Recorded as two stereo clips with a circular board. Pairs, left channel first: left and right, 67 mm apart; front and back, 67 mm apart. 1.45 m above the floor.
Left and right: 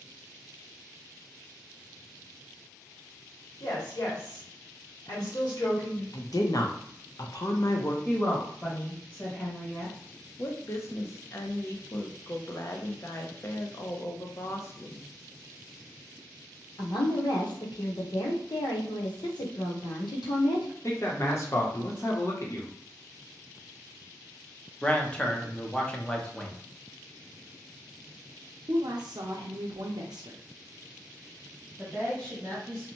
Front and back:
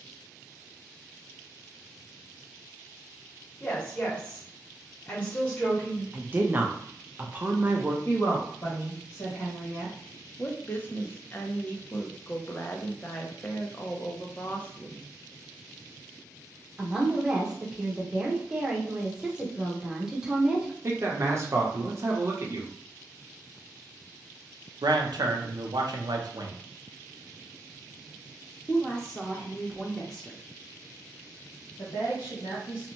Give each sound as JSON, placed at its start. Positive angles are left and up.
{"t": 3.6, "sound": "a woman speaking", "azimuth_deg": 75, "distance_m": 1.3}
{"t": 6.1, "sound": "a woman speaking", "azimuth_deg": 120, "distance_m": 0.5}
{"t": 8.1, "sound": "a woman speaking", "azimuth_deg": 25, "distance_m": 1.4}
{"t": 10.4, "sound": "a woman speaking", "azimuth_deg": 60, "distance_m": 0.5}
{"t": 16.8, "sound": "a woman speaking", "azimuth_deg": 100, "distance_m": 0.9}
{"t": 20.8, "sound": "a man speaking", "azimuth_deg": 135, "distance_m": 0.8}
{"t": 24.8, "sound": "a man speaking", "azimuth_deg": 165, "distance_m": 0.6}
{"t": 28.7, "sound": "a woman speaking", "azimuth_deg": -80, "distance_m": 0.5}
{"t": 31.8, "sound": "a woman speaking", "azimuth_deg": 15, "distance_m": 1.1}